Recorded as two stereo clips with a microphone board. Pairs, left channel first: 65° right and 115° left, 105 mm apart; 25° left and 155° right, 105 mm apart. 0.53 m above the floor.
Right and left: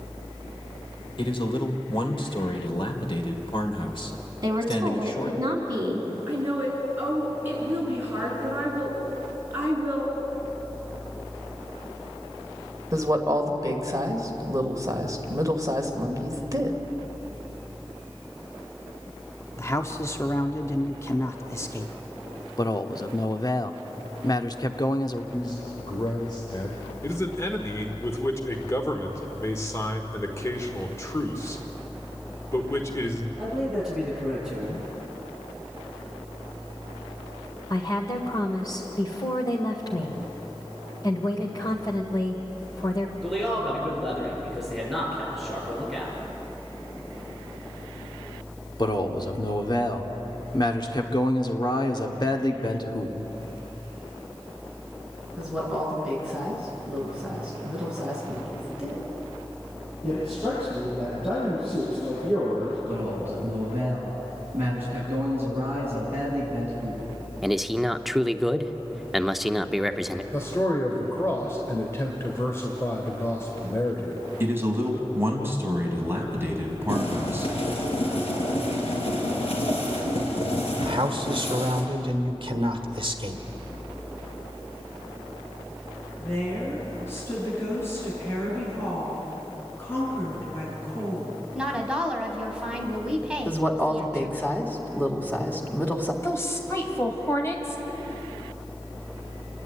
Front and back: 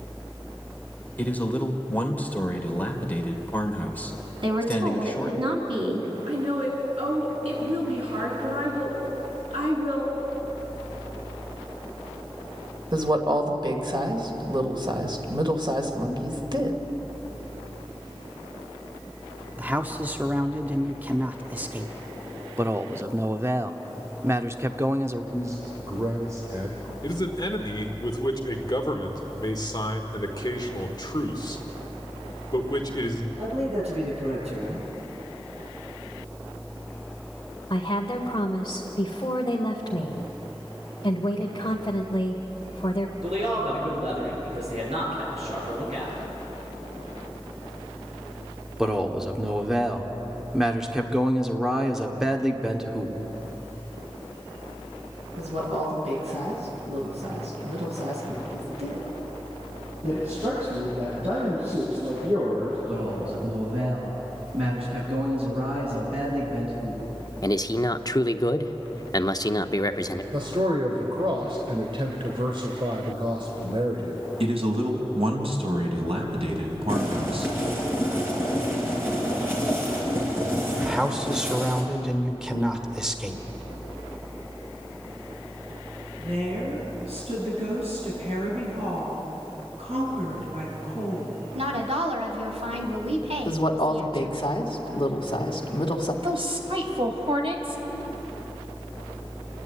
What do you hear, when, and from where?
1.2 s a man speaking: 50° right, 2.5 m
4.4 s a woman speaking: 165° left, 3.5 m
6.3 s a woman speaking: straight behind, 8 m
12.9 s a woman speaking: 165° left, 2.5 m
19.6 s a man speaking: 100° right, 0.7 m
22.6 s a man speaking: 100° right, 0.9 m
25.3 s a man speaking: 105° right, 2 m
27.0 s a man speaking: 15° right, 1.5 m
33.4 s a man speaking: 160° right, 8.5 m
37.7 s a woman speaking: 20° right, 1.8 m
43.2 s a man speaking: 160° right, 10 m
48.8 s a man speaking: 75° right, 1.7 m
55.4 s a woman speaking: 165° right, 7 m
60.0 s a man speaking: 140° right, 10 m
62.9 s a man speaking: straight behind, 6 m
67.4 s a man speaking: 25° left, 0.8 m
70.3 s a man speaking: 130° right, 2 m
74.4 s a man speaking: straight behind, 3.5 m
76.9 s boiling: 90° right, 5 m
80.8 s a man speaking: 120° left, 1.6 m
86.2 s a woman speaking: 135° right, 8 m
91.5 s a woman speaking: 165° right, 3.5 m
93.5 s a woman speaking: straight ahead, 2.0 m
96.2 s a woman speaking: 130° right, 3 m